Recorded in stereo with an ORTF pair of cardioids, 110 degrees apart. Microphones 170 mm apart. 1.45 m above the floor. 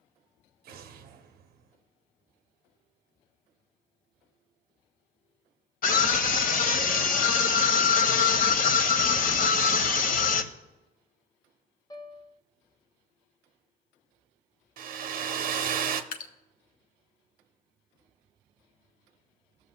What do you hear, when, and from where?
0.6 s an explosion: 65° right, 0.8 m
5.8 s a scream: 55° left, 1.2 m
11.9 s a piano: 20° left, 0.9 m
14.8 s a hair dryer: 60° right, 0.8 m
16.1 s dripping: 60° left, 0.9 m